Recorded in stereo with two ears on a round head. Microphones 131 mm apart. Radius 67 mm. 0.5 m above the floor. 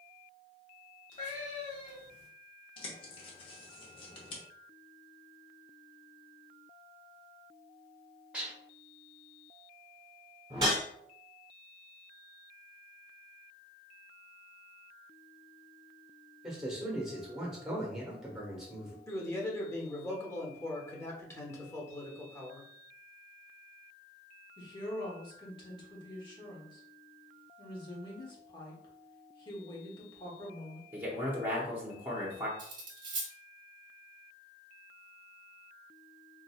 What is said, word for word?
Just as soon as it's once going, it ought to burn smooth. True, the editor being revocable and poor could not pretend to full political power. The hero was content with the assurance, and resuming his pipe, he awaited the proper moment. To get one of the radicals in the corner and fire.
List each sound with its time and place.
1.1 s a cat meowing: 55° left (ahead or behind), 1.5 m
2.8 s a bird: 35° left (ahead or behind), 1.0 m
8.3 s dishes clattering: 10° right (ahead or behind), 1.0 m
10.5 s a whoosh: 30° right (ahead or behind), 1.6 m
16.4 s a man speaking: 5° right (ahead or behind), 1.3 m
19.1 s a man speaking: 20° left (ahead or behind), 1.0 m
24.6 s a woman speaking: 35° left (ahead or behind), 1.2 m
30.9 s a man speaking: 10° right (ahead or behind), 1.0 m
32.6 s cutlery clinking: 30° right (ahead or behind), 0.9 m